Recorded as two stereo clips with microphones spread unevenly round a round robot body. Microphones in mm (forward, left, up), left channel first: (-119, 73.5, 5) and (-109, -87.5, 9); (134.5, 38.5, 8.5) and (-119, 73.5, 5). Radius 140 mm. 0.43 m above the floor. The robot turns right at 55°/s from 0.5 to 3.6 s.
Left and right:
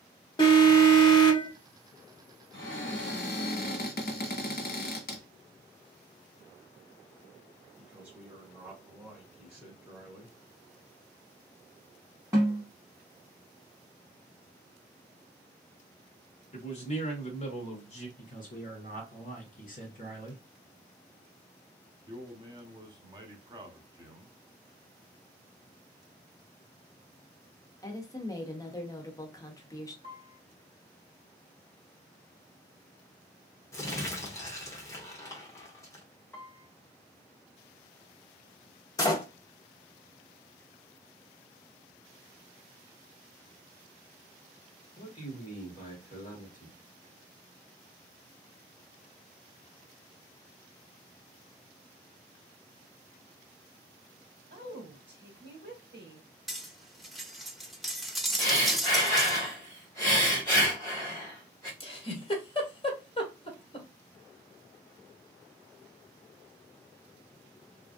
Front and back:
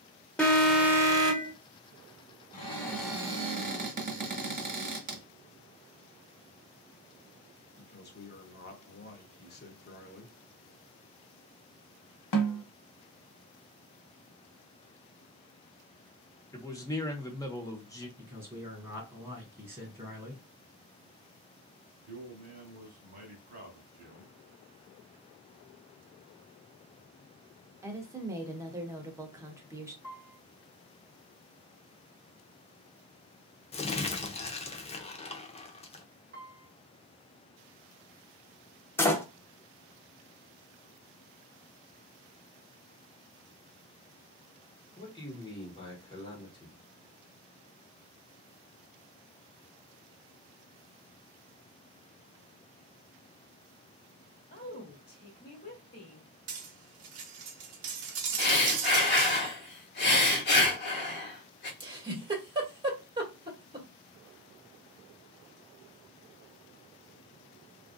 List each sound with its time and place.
0.4 s an alarm: 75° left, 1.0 m; by 1.5 s 135° left, 1.0 m
2.5 s a cupboard door: 55° left, 1.2 m; by 5.2 s 115° left, 1.2 m
7.8 s a man speaking: 10° right, 0.9 m
12.3 s a snare drum: 5° right, 0.9 m
16.5 s a man speaking: 65° left, 1.1 m
18.2 s a man speaking: 95° left, 2.0 m
22.1 s a man speaking: 140° right, 1.1 m
27.8 s a woman speaking: 115° left, 0.7 m
30.0 s a piano: 85° right, 1.2 m
33.7 s crumpling: 40° left, 0.6 m
36.3 s a piano: 160° left, 0.8 m
39.0 s a door slam: 65° left, 0.6 m
45.0 s a man speaking: 50° left, 1.5 m
54.5 s a woman speaking: 60° right, 1.3 m
56.5 s cutlery clinking: 175° right, 0.8 m
58.4 s breathing: 25° left, 1.6 m
61.8 s a giggle: 115° left, 1.3 m